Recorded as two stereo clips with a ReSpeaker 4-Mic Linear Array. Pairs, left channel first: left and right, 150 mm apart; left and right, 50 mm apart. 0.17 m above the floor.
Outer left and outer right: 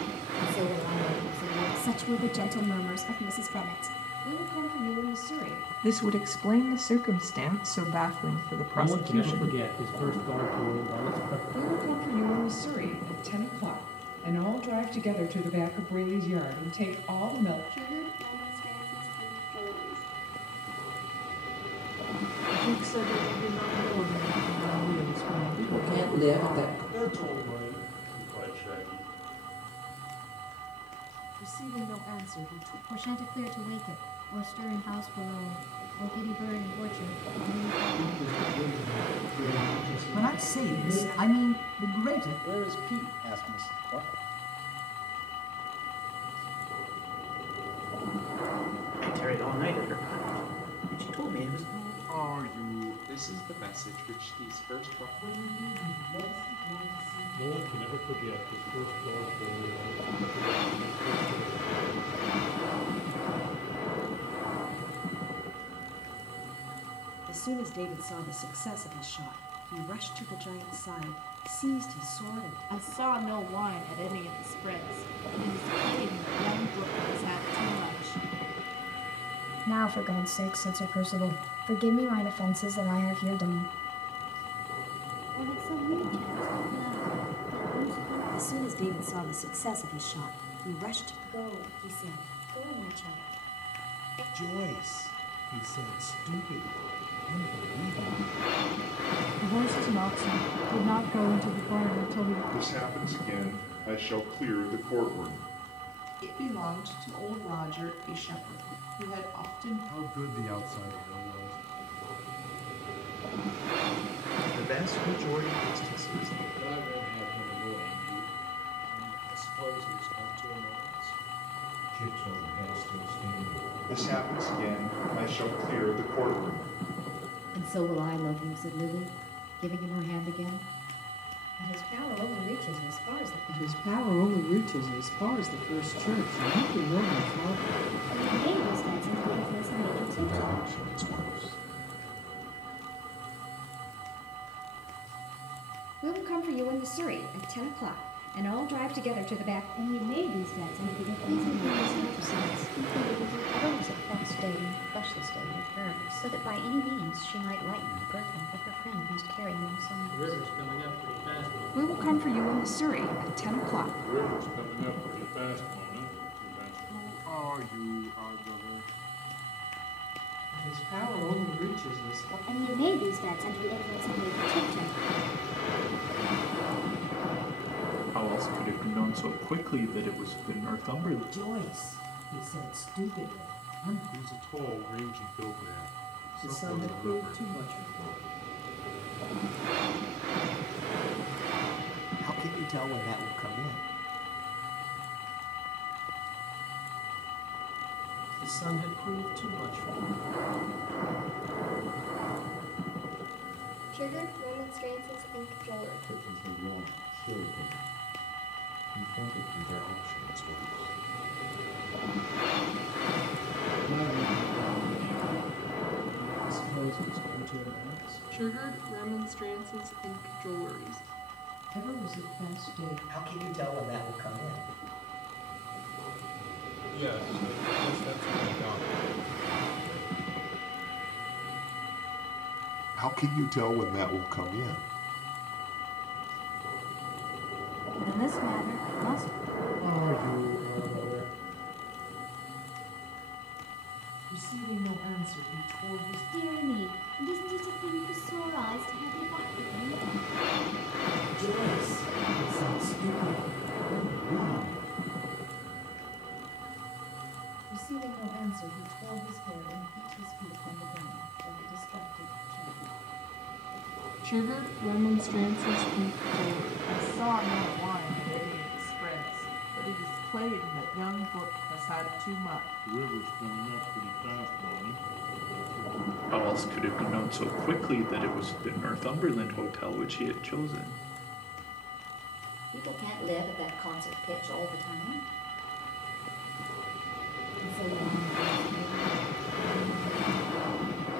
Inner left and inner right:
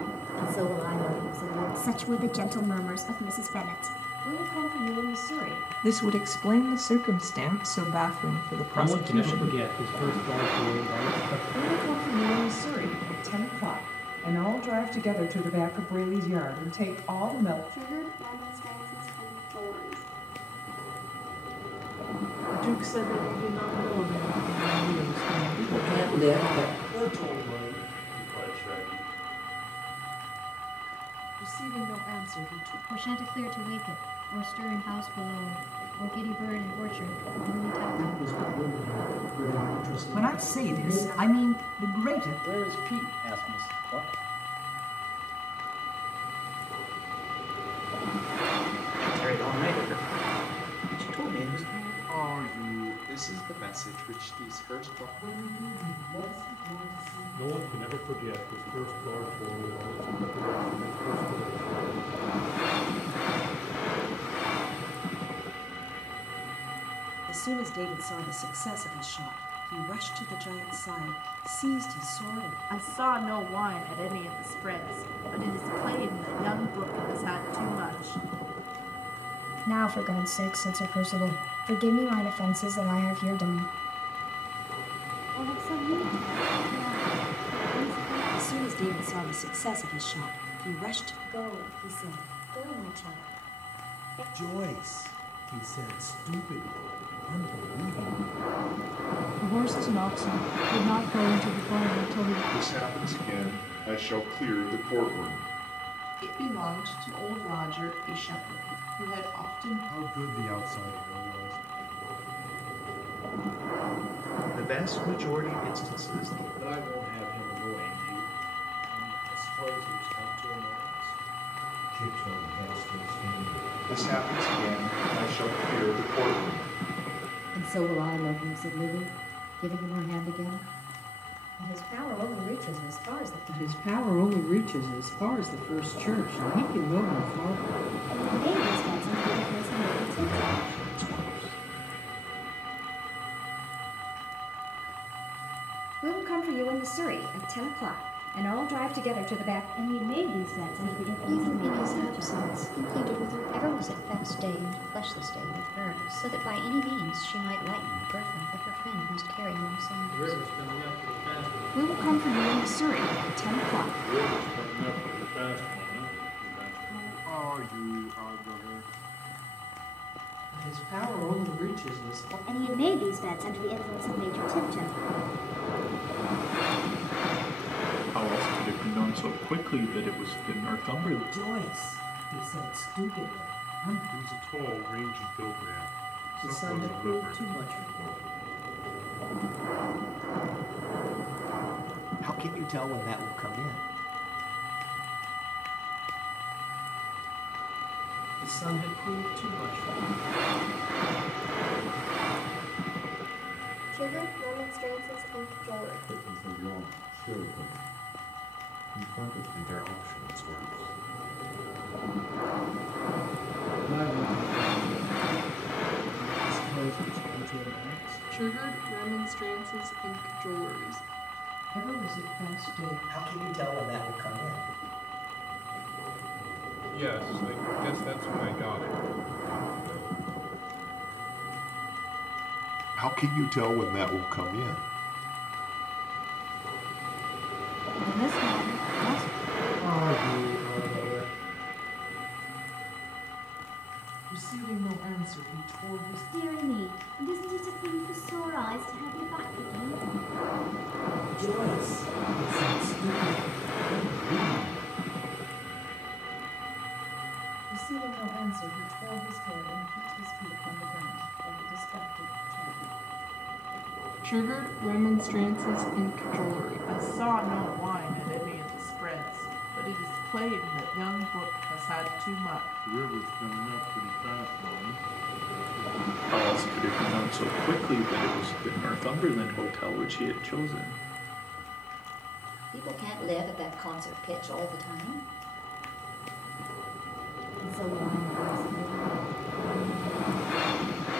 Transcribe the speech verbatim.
So will I, Lord. Such were the gentle murmurs of Missus Bennet. Will it come from you in Missouri? This would explain the circumstance so baffling for the prosecution. No one can ever forget his first start to the Will it come from you in Missouri at ten o'clock, and all drive together to the back of Braley's yard and take all the milk. Duke said that he did not know of anything. People can't live, but that's all right, replied Shaggy. Receiving no answer, he took for Chanticleer to wake it, or stirring house below, or giddy bird in orchard. When I say this, I mean the greater. Where is Pete? asked Missus Cluck. I carried all night with her. She told me it was. Are you? This is the message which these first brought. No one can ever forget his first dog boy. As soon as David saw the success of his shot, he rushed to the giant's side, seized his sword, and I saw no wine at any of the spreads, but it is plain that young Brooke has had too much. Now, for God's sake, said Sir Percival, forgive me mine offences that I have here done. As soon as David saw the success of his shot, he rushed to go, he said, go, my child. Joyce, he said, stupid, unbelievable. The horses and oxen would not go into the barn until he... This happens again, I shall clear the courtroom. It belonged to old Roger, a shepherd, who had often... How good the outside air was. The vast majority of instances that I won't have him annoying you. I suppose it's not to annoy us. Chip's own head still standing. This happens again, I shall clear the courtroom. And so will I love you, said Lily, giving him her hand again. And his power only reaches as far as the his power only reaches as far as the first church, and you can know my father. We'll come for you in Missouri at ten o'clock, and all drive together to the back. And he may do sense, and he even in his absence, concluded with her rose at fast day and fleshless day with her, so that by any means she might lighten the burden of her friend who was carrying them songs. The river's coming up pretty fast. We will come for you in Missouri at ten o'clock. The river's coming up pretty fast, Mona. Who are you, our brother? His power only reaches this far. And he made these bets under the influence of Major Tipton. How else could it be done so quickly that it was in Northumberland? Joyce, he said stupidly. He's a tall, rangy built man. The sun had proved too much for him. How can you tell when that will come in? The sun had proved too much for him. Children, remonstrances come forward. Listen from your own story. Confronted with their options were. Triggered remonstrances and cajoleries. Ever was it past day? How can you tell when that will come in? Yeah, I guess that's what I got. How can you tell when that will come in? In this matter, I must argue. Uh, receiving no answer, he tore his... Dear me, and isn't it a thing for sore eyes to have you back with me? Joyce, it's not stupid. Receiving no answer, he tore his hair and heaped his feet upon the ground, like a distracted child. Triggered remonstrances and cajolery. I saw no wine at any of the spreads, but it is plain that young Brooke has had too much. The river's coming up pretty fast, Mona. How else could it be known so quickly that it was the Northumberland Hotel which he had chosen? People can't live at that concert pitch all the time. And so long.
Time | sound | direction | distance
0.4 | a woman speaking | 55° right (ahead or behind) | 4.5 m
1.8 | a woman speaking | 25° left (ahead or behind) | 1.7 m
4.2 | a woman speaking | 80° right | 8.5 m
5.8 | a woman speaking | 5° right (ahead or behind) | 1.0 m
8.8 | a man speaking | 25° right (ahead or behind) | 1.4 m
11.5 | a woman speaking | 75° right (ahead or behind) | 6.5 m
17.7 | a woman speaking | 75° right (ahead or behind) | 10 m
22.5 | a woman speaking | 15° left (ahead or behind) | 1.3 m
25.6 | a woman speaking | 30° right (ahead or behind) | 3.5 m
26.9 | a man speaking | 5° right (ahead or behind) | 6 m
31.4 | a woman speaking | 20° left (ahead or behind) | 1.5 m
32.9 | a woman speaking | 20° left (ahead or behind) | 1.6 m
38.0 | a man speaking | 10° right (ahead or behind) | 9.5 m
40.1 | a man speaking | 30° left (ahead or behind) | 1.5 m
42.4 | a man speaking | 35° right (ahead or behind) | 4.5 m
49.0 | a man speaking | 15° right (ahead or behind) | 3 m
51.7 | a man speaking | 5° left (ahead or behind) | 1.0 m
53.1 | a man speaking | 10° right (ahead or behind) | 3 m
55.2 | a woman speaking | 5° left (ahead or behind) | 5.5 m
57.4 | a man speaking | 80° right | 7.5 m
67.3 | a woman speaking | 5° left (ahead or behind) | 1.5 m
72.7 | a woman speaking | 45° right (ahead or behind) | 1.6 m
79.7 | a woman speaking | 10° left (ahead or behind) | 1.8 m
85.3 | a woman speaking | 85° right | 10 m
88.3 | a woman speaking | 15° left (ahead or behind) | 1.2 m
91.2 | a woman speaking | 65° right (ahead or behind) | 4.5 m
94.3 | a man speaking | 60° right (ahead or behind) | 3.5 m
99.4 | a woman speaking | 15° right (ahead or behind) | 1.0 m
102.5 | a man speaking | 10° right (ahead or behind) | 3.5 m
106.2 | a woman speaking | 20° left (ahead or behind) | 4 m
109.9 | a man speaking | 5° right (ahead or behind) | 3 m
114.5 | a man speaking | 20° left (ahead or behind) | 2 m
116.6 | a man speaking | 40° right (ahead or behind) | 3.5 m
121.9 | a man speaking | 5° left (ahead or behind) | 7 m
123.9 | a man speaking | 5° right (ahead or behind) | 8 m
127.5 | a woman speaking | centre (ahead or behind) | 2.5 m
131.6 | a woman speaking | 70° right (ahead or behind) | 5 m
133.5 | a woman speaking | 30° left (ahead or behind) | 3 m
138.1 | a woman speaking | 50° right (ahead or behind) | 7.5 m
140.2 | a man speaking | 35° right (ahead or behind) | 5 m
146.0 | a woman speaking | 65° right (ahead or behind) | 3 m
149.8 | a woman speaking | 40° right (ahead or behind) | 1.7 m
151.3 | a woman speaking | 10° right (ahead or behind) | 3 m
153.5 | a woman speaking | 15° right (ahead or behind) | 4 m
160.1 | a man speaking | 5° right (ahead or behind) | 9.5 m
161.8 | a woman speaking | centre (ahead or behind) | 1.2 m
164.0 | a man speaking | 25° right (ahead or behind) | 4.5 m
166.9 | a man speaking | 5° left (ahead or behind) | 1.4 m
170.5 | a woman speaking | 5° right (ahead or behind) | 7.5 m
172.5 | a woman speaking | 25° left (ahead or behind) | 1.3 m
178.1 | a man speaking | 25° right (ahead or behind) | 1.5 m
181.3 | a man speaking | 30° right (ahead or behind) | 6 m
184.1 | a man speaking | 30° left (ahead or behind) | 2 m
186.4 | a woman speaking | 25° right (ahead or behind) | 3 m
192.2 | a man speaking | 25° left (ahead or behind) | 1.0 m
198.4 | a woman speaking | 25° left (ahead or behind) | 1.9 m
203.9 | a woman speaking | 80° right | 6.5 m
206.1 | a man speaking | 60° right (ahead or behind) | 6 m
209.5 | a man speaking | 50° right (ahead or behind) | 3 m
213.9 | a man speaking | 65° right (ahead or behind) | 7.5 m
218.3 | a woman speaking | 5° right (ahead or behind) | 2 m
221.7 | a woman speaking | 30° right (ahead or behind) | 7 m
223.1 | a man speaking | 5° left (ahead or behind) | 9.5 m
226.9 | a man speaking | 35° right (ahead or behind) | 3 m
233.0 | a man speaking | 25° left (ahead or behind) | 1.1 m
238.0 | a woman speaking | 15° left (ahead or behind) | 1.0 m
239.5 | a man speaking | 80° right | 9 m
244.3 | a woman speaking | 15° left (ahead or behind) | 5 m
246.3 | a woman speaking | 40° right (ahead or behind) | 2 m
251.4 | a man speaking | 45° right (ahead or behind) | 4 m
257.7 | a woman speaking | 60° right (ahead or behind) | 7 m
264.2 | a woman speaking | 30° right (ahead or behind) | 1.1 m
266.9 | a woman speaking | 20° right (ahead or behind) | 1.4 m
272.9 | a man speaking | 50° right (ahead or behind) | 1.6 m
276.3 | a man speaking | centre (ahead or behind) | 2 m
282.7 | a woman speaking | 15° right (ahead or behind) | 4 m
287.6 | a woman speaking | 60° right (ahead or behind) | 9.5 m